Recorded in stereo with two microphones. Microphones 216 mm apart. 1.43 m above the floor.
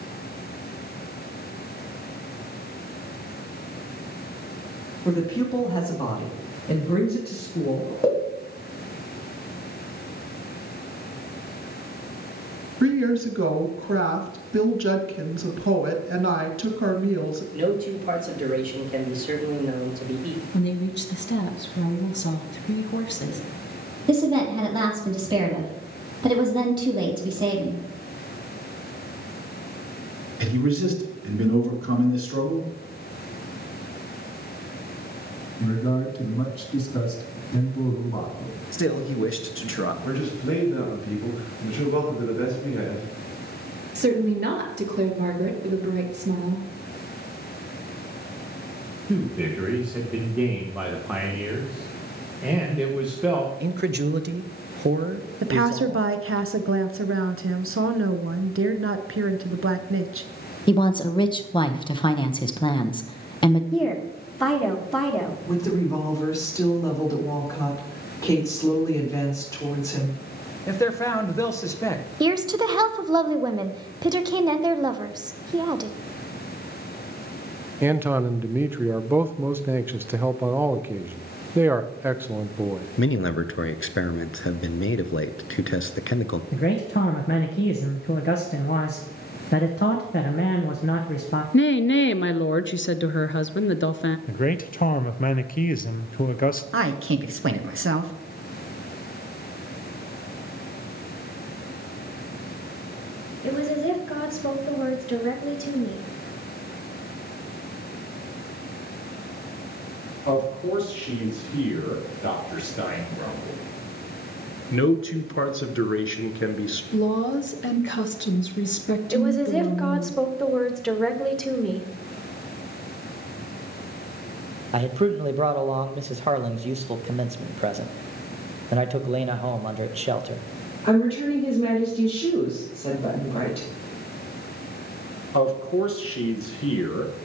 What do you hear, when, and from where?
5.0 s a man speaking: 15° left (ahead or behind), 3 m; by 7.9 s 65° left (ahead or behind), 2.0 m
8.0 s a pop: 15° left (ahead or behind), 2.5 m
12.8 s a woman speaking: 75° right (ahead or behind), 2 m
17.5 s a man speaking: 40° right (ahead or behind), 2.5 m
20.5 s a woman speaking: 55° left (ahead or behind), 1.2 m
24.1 s a woman speaking: 20° right (ahead or behind), 3 m
30.4 s a man speaking: 85° right, 2.5 m
35.6 s a man speaking: 35° left (ahead or behind), 2.5 m
38.7 s a man speaking: 70° left (ahead or behind), 1.4 m
40.0 s a man speaking: 80° left, 4.5 m
44.0 s a woman speaking: 50° right (ahead or behind), 3 m
49.1 s a man speaking: 5° right (ahead or behind), 1.6 m
53.6 s a man speaking: 50° right (ahead or behind), 0.9 m
55.4 s a woman speaking: 75° right (ahead or behind), 0.7 m
60.7 s a woman speaking: 20° left (ahead or behind), 0.9 m
63.7 s a woman speaking: 20° left (ahead or behind), 1.5 m
65.5 s a woman speaking: 15° left (ahead or behind), 4 m
70.7 s a man speaking: 15° left (ahead or behind), 1.0 m
72.2 s a woman speaking: 20° right (ahead or behind), 0.8 m
77.8 s a man speaking: 10° right (ahead or behind), 0.6 m
83.0 s a man speaking: 70° left (ahead or behind), 0.6 m
86.5 s a man speaking: 50° left (ahead or behind), 1.1 m
91.5 s a woman speaking: 60° left (ahead or behind), 0.6 m
94.3 s a man speaking: 40° left (ahead or behind), 0.6 m
96.7 s a man speaking: 70° right (ahead or behind), 0.7 m
103.4 s a woman speaking: 65° left (ahead or behind), 1.8 m
110.2 s a man speaking: 55° left (ahead or behind), 3.5 m
114.7 s a man speaking: 65° left (ahead or behind), 1.0 m
116.9 s a woman speaking: 60° left (ahead or behind), 1.1 m
119.1 s a woman speaking: centre (ahead or behind), 1.4 m
124.7 s a man speaking: 30° right (ahead or behind), 0.8 m
130.8 s a woman speaking: 30° left (ahead or behind), 5.5 m
135.3 s a man speaking: 85° left, 1.4 m